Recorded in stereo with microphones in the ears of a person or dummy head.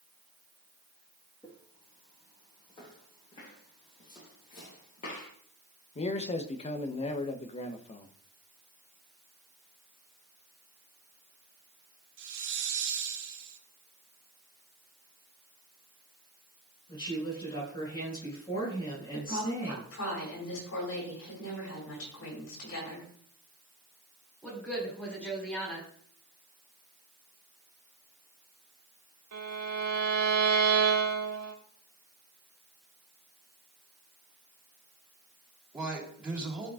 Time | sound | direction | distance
1.4 | footsteps | 25° left (ahead or behind) | 4 m
6.0 | a man speaking | 35° left (ahead or behind) | 0.8 m
12.2 | a hiss | 70° right (ahead or behind) | 2.5 m
16.9 | a woman speaking | 25° left (ahead or behind) | 5.5 m
19.1 | a woman speaking | 65° left (ahead or behind) | 5 m
24.4 | a woman speaking | 10° left (ahead or behind) | 3.5 m
29.3 | a violin | 80° right | 1.7 m
35.7 | a man speaking | 10° right (ahead or behind) | 3 m